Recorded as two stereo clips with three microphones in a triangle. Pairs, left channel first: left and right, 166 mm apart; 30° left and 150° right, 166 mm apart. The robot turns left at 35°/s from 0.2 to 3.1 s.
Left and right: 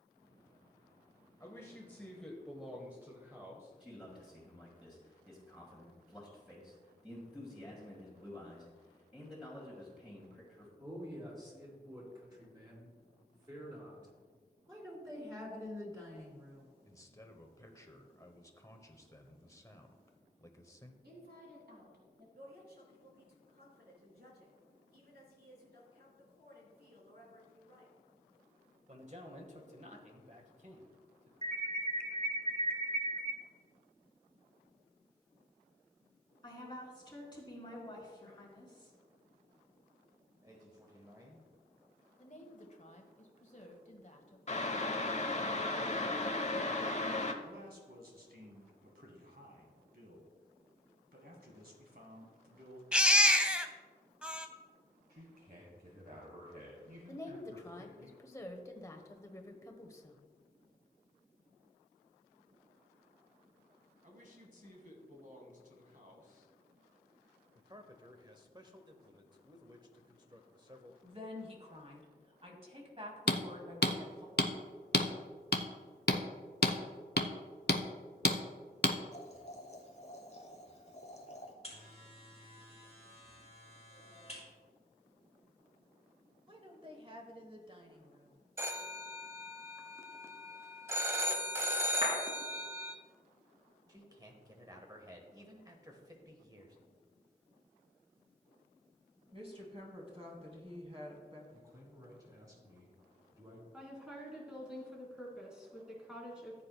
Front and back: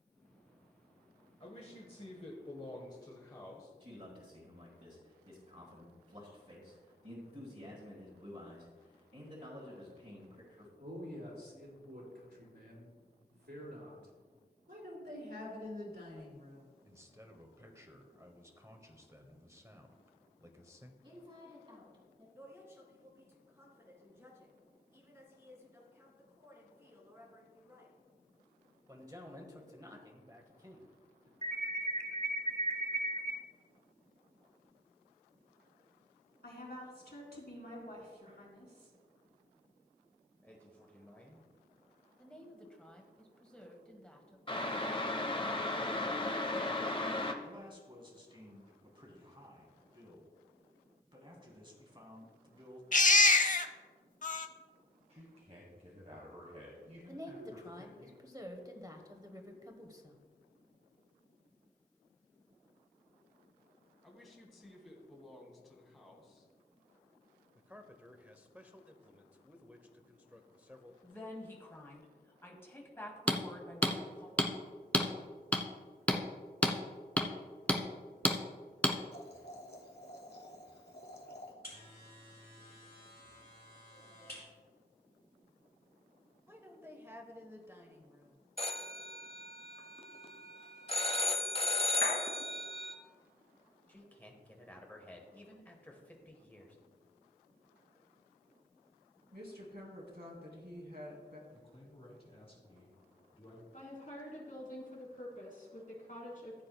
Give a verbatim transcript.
I wish you'd see if it belongs to the house. She loved to see him like this, his confident, flushed face, the enthusiasm in his blue eyes, and the knowledge of his pain pricked her. Oh yes, it would, countryman. Fear not. Why don't they have it in the dining room? Instead of a picture, I was conscious then of the sound, like a sing. Inside and out. Nor yet shall people be too confident in judging, even as he is who doth count the corn and field or ever it be ripe. When the gentleman took to knocking, back he came. I have asked her to be my wife, Your Highness. eighteen forty-nine. The name of the tribe is preserved in that of... The last was esteemed a pretty high bill, but after this we found the bill... She can't get it out of her head. You the name of the tribe is preserved in that of the river Cabusa. I wish you'd see if it belongs to the house. The carpenter has special implements with which to construct the several... Then he cried, I take back the word I will. Why don't they have it in the dining room? She can't get it out of her head, even after fifty years. Mister Pembroke thought that he had a better claim right to ask me, do I... I have hired a building for the purpose, with the cottage of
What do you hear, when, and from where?
1.4 s a man speaking: 35° left, 1.3 m; by 3.7 s 25° right, 1.3 m
3.8 s a man speaking: 175° right, 2 m
10.8 s a man speaking: 155° right, 4.5 m
14.7 s a woman speaking: 160° right, 4 m
16.9 s a man speaking: 150° left, 1.1 m
21.0 s a woman speaking: 90° right, 2 m
22.4 s a woman speaking: 75° right, 3.5 m
28.9 s a man speaking: 90° right, 1.5 m
31.4 s an alarm: 125° right, 1.0 m
36.4 s a woman speaking: 30° left, 4 m
40.4 s a man speaking: 45° right, 1.3 m
42.2 s a woman speaking: 115° left, 1.4 m
44.5 s boiling: 75° left, 0.8 m
47.4 s a man speaking: 90° right, 2 m
52.9 s a baby crying: 10° right, 0.6 m
55.1 s a man speaking: 105° right, 1.6 m
57.1 s a woman speaking: 150° left, 1.2 m
64.0 s a man speaking: 60° right, 2 m
67.5 s a man speaking: 80° right, 0.9 m
71.0 s a woman speaking: 45° right, 2 m
73.3 s hammering: 110° left, 0.7 m
79.1 s boiling: 40° left, 1.6 m
81.6 s a buzzer: 40° left, 4 m
86.5 s a woman speaking: 85° right, 1.2 m
88.6 s a phone ringing: 20° right, 0.8 m
92.0 s a clap: 150° right, 3 m
93.9 s a man speaking: 40° right, 1.3 m
99.3 s a woman speaking: 145° right, 2.5 m
101.5 s a man speaking: 25° right, 3.5 m
103.7 s a woman speaking: 5° right, 3.5 m